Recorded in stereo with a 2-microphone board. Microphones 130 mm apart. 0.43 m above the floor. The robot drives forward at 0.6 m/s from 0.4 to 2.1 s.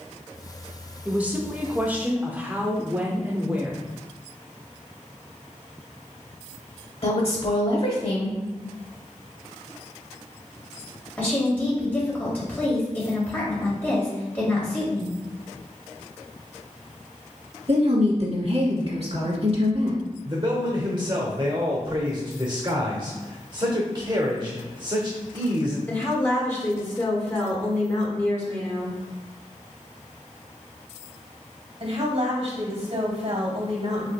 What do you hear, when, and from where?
1.1 s a woman speaking: 10° right (ahead or behind), 0.9 m; by 3.8 s 15° right (ahead or behind), 0.8 m
7.0 s a woman speaking: 50° left (ahead or behind), 1.4 m
11.2 s a woman speaking: 15° left (ahead or behind), 2.0 m
17.7 s a woman speaking: 55° right (ahead or behind), 1.8 m
20.2 s a man speaking: 40° right (ahead or behind), 0.9 m
25.9 s a woman speaking: 20° left (ahead or behind), 1.6 m
31.8 s a woman speaking: 55° right (ahead or behind), 2 m